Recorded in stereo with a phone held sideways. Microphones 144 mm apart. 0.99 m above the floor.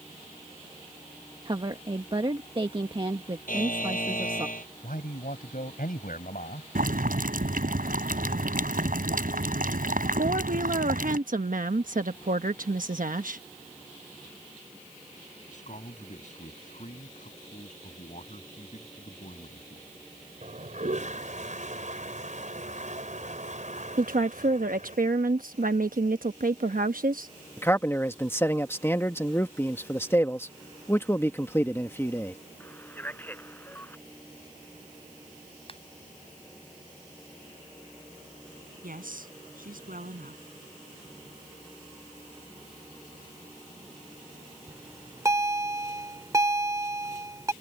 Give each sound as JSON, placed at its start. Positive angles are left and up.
{"t": 1.4, "sound": "a woman speaking", "side_deg": -35}
{"t": 3.5, "sound": "a buzzer", "side_deg": 75}
{"t": 4.8, "sound": "a man speaking", "side_deg": 85}
{"t": 6.8, "sound": "boiling", "side_deg": -80}
{"t": 10.2, "sound": "a woman speaking", "side_deg": -75}
{"t": 15.5, "sound": "a man speaking", "side_deg": 60}
{"t": 20.4, "sound": "a toilet flushing", "side_deg": -60}
{"t": 24.0, "sound": "a woman speaking", "side_deg": -80}
{"t": 27.6, "sound": "a man speaking", "side_deg": 15}
{"t": 32.6, "sound": "a man speaking", "side_deg": 15}
{"t": 35.7, "sound": "a finger snap", "side_deg": 40}
{"t": 38.8, "sound": "a woman speaking", "side_deg": -80}
{"t": 44.7, "sound": "a bell", "side_deg": -25}